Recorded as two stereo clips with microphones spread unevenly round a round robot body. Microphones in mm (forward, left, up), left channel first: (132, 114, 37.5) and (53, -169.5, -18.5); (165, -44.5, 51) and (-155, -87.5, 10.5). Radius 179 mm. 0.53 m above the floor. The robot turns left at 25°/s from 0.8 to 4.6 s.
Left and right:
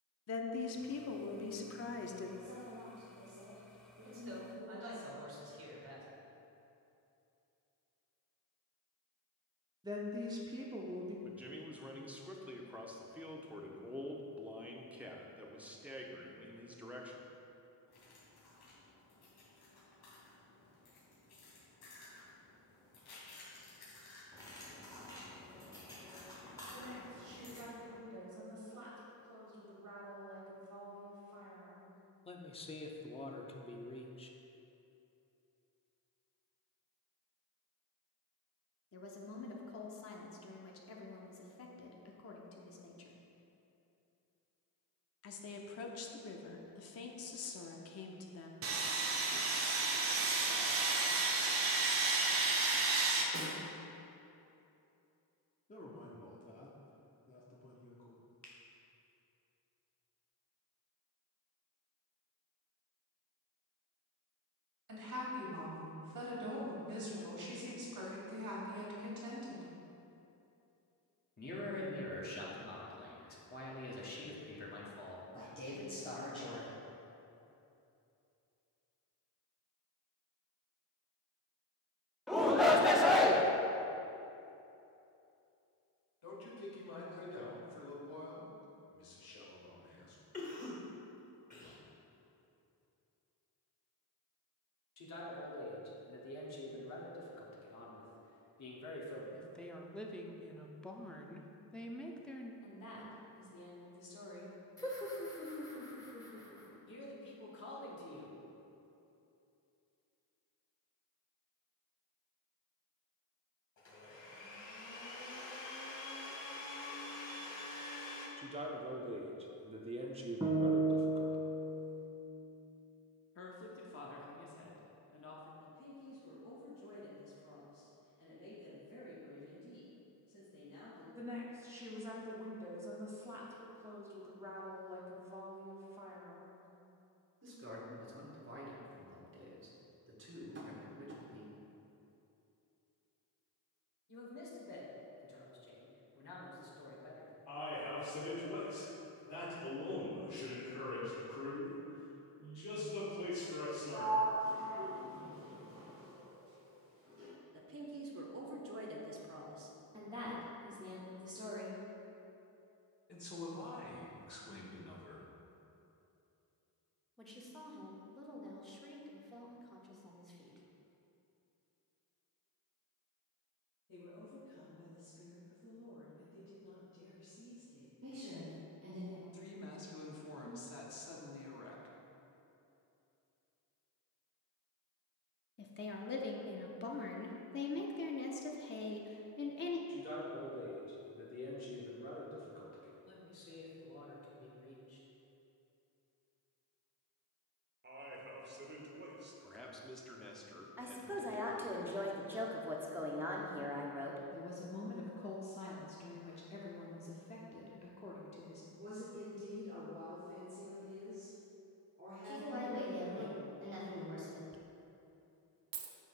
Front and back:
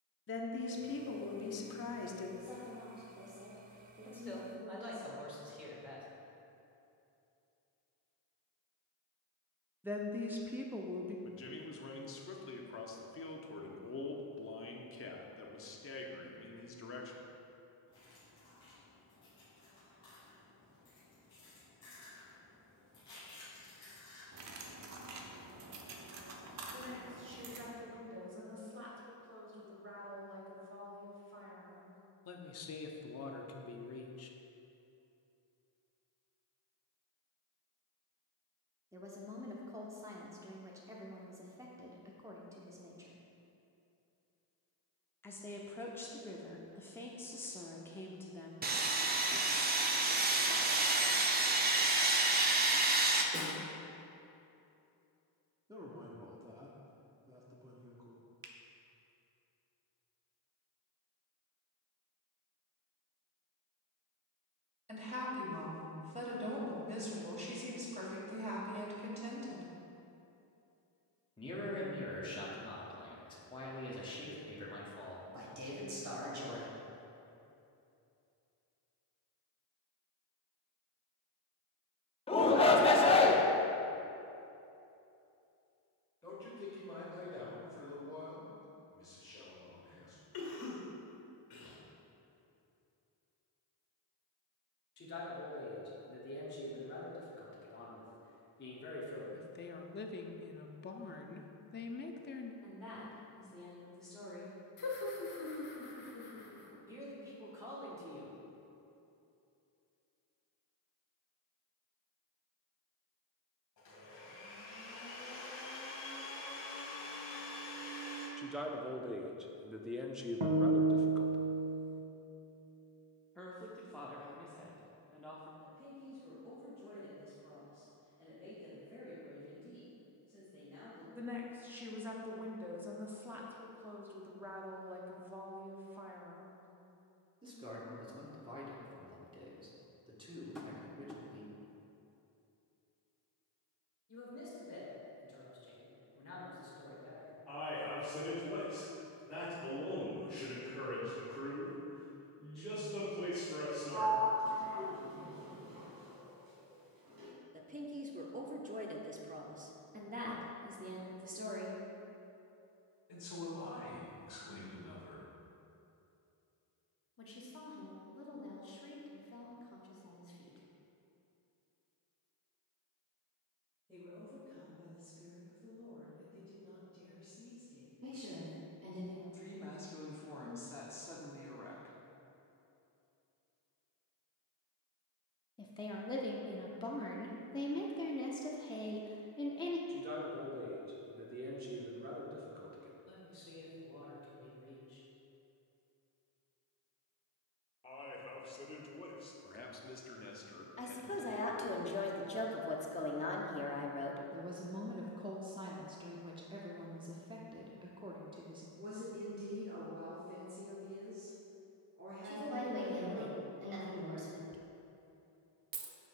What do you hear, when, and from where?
0.3 s a woman speaking: 55° left, 0.8 m; by 2.3 s 20° left, 0.8 m
2.4 s a woman speaking: 90° right, 1.4 m; by 5.0 s 145° right, 1.4 m
4.0 s a man speaking: 75° right, 2 m; by 6.0 s 90° right, 2 m
9.8 s a woman speaking: 115° right, 0.6 m
11.2 s a man speaking: 35° right, 1.0 m
17.9 s cutlery clinking: 85° left, 2.5 m
24.3 s cutlery clinking: 160° left, 0.8 m
26.7 s a woman speaking: 125° right, 2 m
32.2 s a man speaking: straight ahead, 0.8 m
38.9 s a woman speaking: 115° left, 0.8 m
45.2 s a woman speaking: 95° left, 0.7 m
48.6 s sawing: 120° right, 0.7 m
53.3 s a snare drum: 120° right, 1.6 m
55.7 s a man speaking: 135° left, 0.9 m
58.4 s a finger snap: 175° left, 0.6 m
64.9 s a woman speaking: 105° right, 2.5 m
71.4 s a man speaking: 75° left, 1.3 m
75.3 s a man speaking: 150° left, 2 m
82.3 s a shout: 50° right, 0.7 m
86.2 s a man speaking: 90° left, 2 m
90.3 s a cough: 10° left, 2.5 m
95.0 s a man speaking: 60° left, 1.6 m
99.3 s a woman speaking: 30° right, 0.7 m
102.6 s a woman speaking: 100° left, 1.7 m
104.8 s laughter: 10° right, 2 m
106.9 s a man speaking: 120° left, 1.2 m
113.8 s a blender: 50° left, 2.5 m
118.4 s a man speaking: 100° right, 0.7 m
120.4 s a guitar: 170° left, 0.9 m
123.3 s a woman speaking: 105° left, 0.7 m
125.6 s a woman speaking: 110° left, 2.5 m
131.2 s a woman speaking: 120° right, 0.9 m
137.4 s a man speaking: 110° right, 1.7 m
140.6 s tapping: 85° right, 1.2 m
144.1 s a man speaking: 60° left, 2.5 m
147.5 s a man speaking: 100° left, 1.9 m
153.9 s a sliding door: 160° right, 2 m
157.5 s a woman speaking: 115° right, 1.1 m
159.9 s a woman speaking: 150° right, 1.3 m
163.1 s a man speaking: 20° left, 1.6 m
167.2 s a woman speaking: 25° right, 1.5 m
173.9 s a woman speaking: 110° left, 2.5 m
178.0 s a woman speaking: 140° right, 1.6 m
179.3 s a woman speaking: 95° left, 1.2 m
185.6 s a woman speaking: 80° left, 0.7 m
189.9 s a man speaking: 140° left, 1.0 m
193.1 s a man speaking: 35° left, 2.0 m
197.8 s a man speaking: 70° right, 1.4 m
199.4 s a man speaking: 35° right, 0.9 m
200.8 s a woman speaking: 55° right, 0.9 m
204.3 s a woman speaking: 145° left, 0.7 m
208.8 s a woman speaking: 145° right, 1.4 m
212.2 s a woman speaking: 160° right, 2.5 m
214.5 s a dropped coin: 105° right, 0.7 m